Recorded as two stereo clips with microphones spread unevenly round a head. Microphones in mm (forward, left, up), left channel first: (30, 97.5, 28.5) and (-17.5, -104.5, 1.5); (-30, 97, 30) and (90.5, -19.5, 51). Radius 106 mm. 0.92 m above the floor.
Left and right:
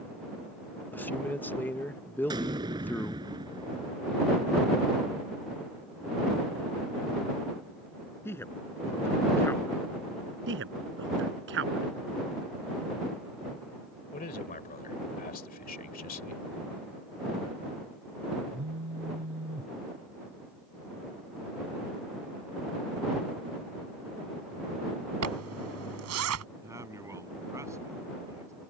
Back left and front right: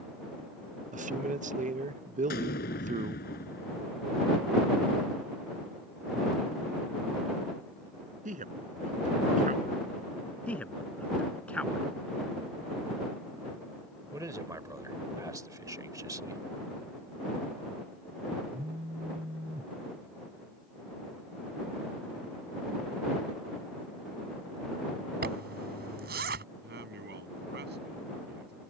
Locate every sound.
0.9 s a man speaking: 10° right
2.3 s an explosion: 175° right
8.2 s a man speaking: straight ahead
10.5 s a man speaking: 140° right
14.1 s a man speaking: 25° left
18.5 s a phone buzzing: 90° right
25.2 s a zipper: 90° right
26.6 s a man speaking: 25° right